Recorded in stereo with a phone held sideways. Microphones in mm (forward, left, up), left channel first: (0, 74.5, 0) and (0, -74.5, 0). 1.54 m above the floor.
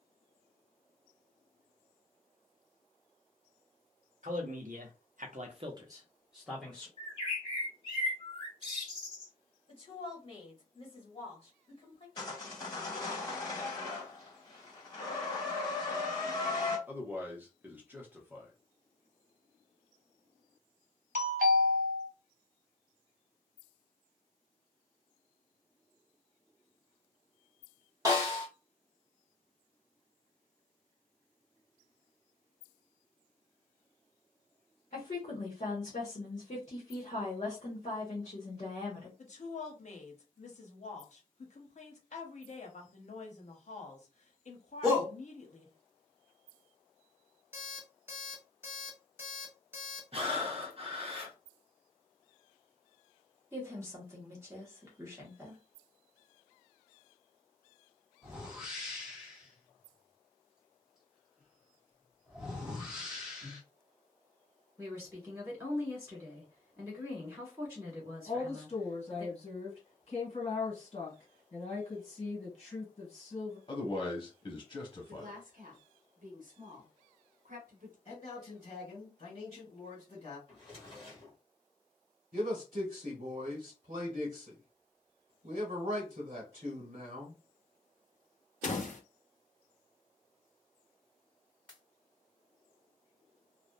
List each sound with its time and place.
4.2 s a man speaking: 60° right (ahead or behind), 0.9 m; by 6.9 s 5° left (ahead or behind), 1.0 m
7.0 s a bird: 35° left (ahead or behind), 1.8 m
9.7 s a woman speaking: 40° left (ahead or behind), 1.5 m
12.2 s sawing: 30° left (ahead or behind), 1.2 m
16.9 s a man speaking: 10° right (ahead or behind), 0.8 m
21.1 s a doorbell: 70° right (ahead or behind), 1.0 m
28.1 s a snare drum: 25° right (ahead or behind), 1.1 m
34.9 s a woman speaking: 50° left (ahead or behind), 1.0 m
39.2 s a woman speaking: 50° left (ahead or behind), 0.8 m
44.8 s a shout: 5° right (ahead or behind), 1.1 m
47.5 s an alarm clock: 15° right (ahead or behind), 1.1 m
50.1 s breathing: 40° right (ahead or behind), 0.7 m
53.5 s a woman speaking: 20° right (ahead or behind), 1.3 m
58.2 s a whoosh: 5° right (ahead or behind), 1.1 m
64.8 s a woman speaking: 15° right (ahead or behind), 1.5 m
68.3 s a woman speaking: 45° left (ahead or behind), 1.6 m
73.7 s a man speaking: 35° left (ahead or behind), 1.1 m
75.1 s a woman speaking: 60° right (ahead or behind), 1.0 m
78.0 s a man speaking: 45° left (ahead or behind), 1.6 m
80.5 s a drawer: 40° left (ahead or behind), 1.6 m
82.3 s a man speaking: 75° right (ahead or behind), 0.9 m
88.6 s a door slam: 55° left (ahead or behind), 0.7 m
91.7 s a pop: 5° left (ahead or behind), 1.4 m